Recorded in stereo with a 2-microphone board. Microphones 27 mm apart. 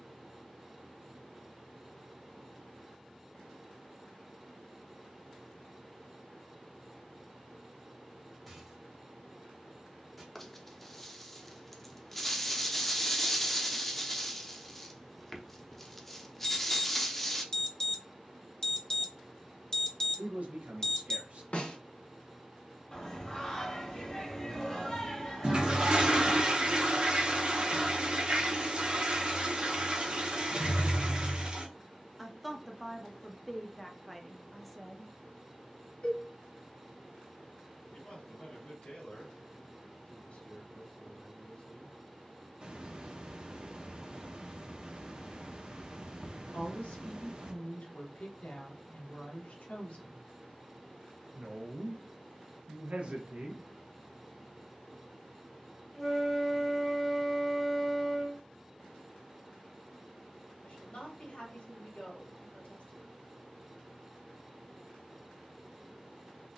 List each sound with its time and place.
8.5 s a rattle: 5° left (ahead or behind), 1.0 m
10.3 s a rattle: 5° left (ahead or behind), 0.5 m
16.4 s an alarm: 30° left (ahead or behind), 0.5 m
20.2 s a man speaking: 70° right (ahead or behind), 1.0 m
21.5 s a snare drum: 55° left (ahead or behind), 1.0 m
22.9 s singing: 30° left (ahead or behind), 1.1 m
25.4 s a toilet flushing: 35° right (ahead or behind), 0.8 m
32.2 s a woman speaking: centre (ahead or behind), 0.5 m
36.0 s a cowbell: 55° left (ahead or behind), 2 m
37.9 s a man speaking: 60° left (ahead or behind), 1.7 m
42.6 s a hiss: 40° right (ahead or behind), 0.6 m
46.5 s a woman speaking: 70° left (ahead or behind), 1.0 m
51.4 s a woman speaking: 60° right (ahead or behind), 1.0 m
56.0 s a flute: 10° left (ahead or behind), 0.6 m
60.6 s a woman speaking: 60° left (ahead or behind), 1.6 m